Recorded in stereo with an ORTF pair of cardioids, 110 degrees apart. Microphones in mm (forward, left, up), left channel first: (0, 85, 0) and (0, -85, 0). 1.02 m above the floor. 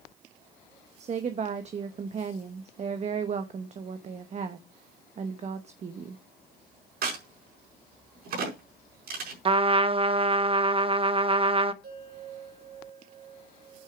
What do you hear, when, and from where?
1.0 s a woman speaking: 40° right, 1.0 m
7.0 s a crack: 65° right, 5 m
9.4 s a trumpet: 30° right, 0.8 m
11.8 s a bell: 70° right, 2.5 m